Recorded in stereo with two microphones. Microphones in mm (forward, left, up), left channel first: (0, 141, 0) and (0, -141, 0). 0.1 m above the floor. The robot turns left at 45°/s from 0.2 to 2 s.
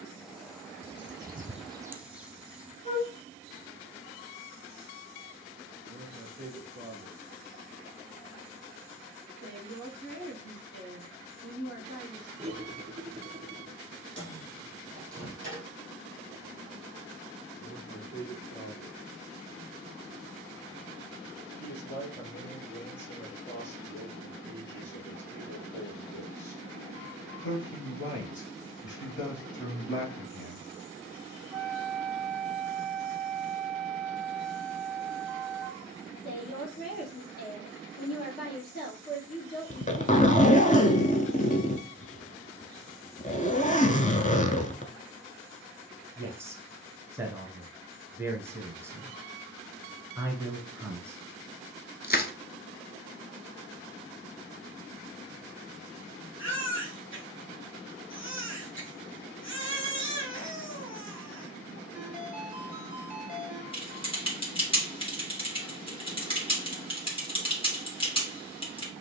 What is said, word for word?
favorite project. Okay, your creative people. There's more exciting. What's my favorite project? He is like a man dancing across the open pages of a table full of books. How can you write if you don't turn black again? Say your prayers, Miss Egg, when you are by yourself, for if you don't, you can't. Yes, said Oliver, very seriously. I will promise.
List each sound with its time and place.
0.8 s a bird: 55° right (ahead or behind), 0.7 m; by 2.8 s 5° right (ahead or behind), 0.7 m
2.9 s a flute: 25° left (ahead or behind), 1.1 m
5.8 s a man speaking: 30° right (ahead or behind), 1.2 m
9.4 s a woman speaking: 40° left (ahead or behind), 1.7 m
12.4 s cutlery clinking: 20° right (ahead or behind), 0.9 m
14.2 s a microwave: 40° left (ahead or behind), 3 m
17.6 s a man speaking: 55° left (ahead or behind), 3 m
21.6 s a man speaking: 40° left (ahead or behind), 2.5 m
27.4 s a man speaking: 40° left (ahead or behind), 3 m
31.5 s a flute: 5° left (ahead or behind), 0.8 m
36.2 s a woman speaking: 65° left (ahead or behind), 3 m
39.7 s a zipper: 30° left (ahead or behind), 0.6 m
46.2 s a man speaking: 10° right (ahead or behind), 1.1 m
52.0 s crushing: 35° left (ahead or behind), 0.8 m
56.4 s a baby crying: 45° left (ahead or behind), 2 m
61.9 s a ringtone: 30° left (ahead or behind), 1.5 m
63.7 s typing on a keyboard: 20° left (ahead or behind), 1.7 m